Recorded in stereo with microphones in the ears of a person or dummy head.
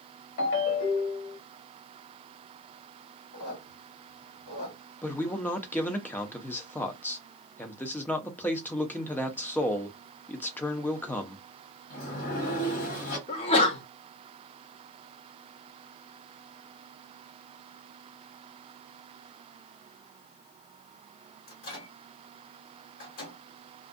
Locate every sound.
0.4 s a ringtone: 45° left (ahead or behind), 1.5 m
3.3 s a squeak: 40° left (ahead or behind), 1.7 m
5.0 s a man speaking: 15° left (ahead or behind), 0.6 m
11.9 s a sliding door: 50° left (ahead or behind), 1.7 m
13.3 s a sneeze: 35° left (ahead or behind), 0.8 m
21.5 s a microwave: 40° left (ahead or behind), 1.4 m